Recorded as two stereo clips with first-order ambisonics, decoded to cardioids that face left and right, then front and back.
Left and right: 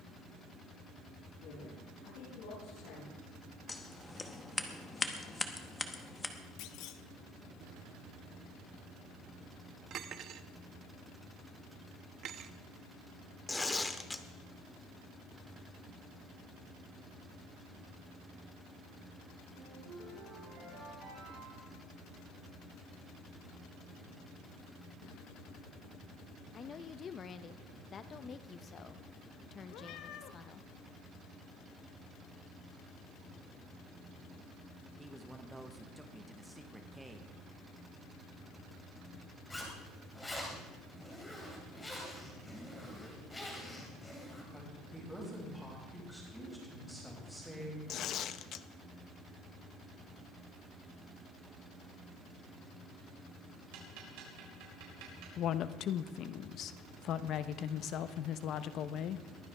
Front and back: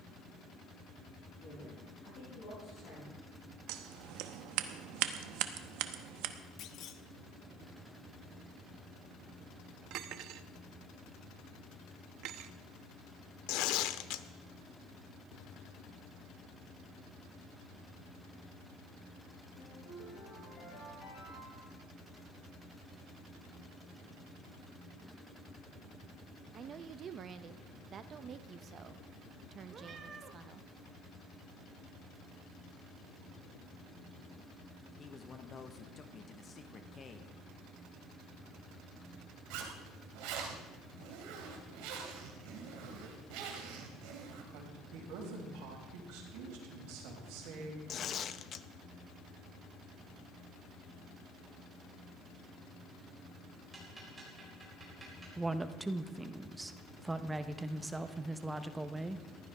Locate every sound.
1.4 s a woman speaking: 55° left, 8.5 m
3.7 s scissors: 170° left, 0.9 m
6.6 s a clunk: 50° left, 0.8 m
9.9 s cutlery clinking: 140° right, 0.7 m
13.5 s tearing paper: 10° left, 0.7 m
19.6 s a ringtone: 35° right, 8 m
26.5 s a woman speaking: 140° left, 0.7 m
29.7 s a cat meowing: 120° left, 1.3 m
35.0 s a man speaking: 15° right, 0.9 m
39.5 s a zipper: 170° left, 3 m
44.5 s a woman speaking: straight behind, 5 m
47.9 s tearing paper: 50° left, 0.5 m
53.7 s ticking: 100° right, 4.5 m
55.4 s a woman speaking: 105° left, 0.7 m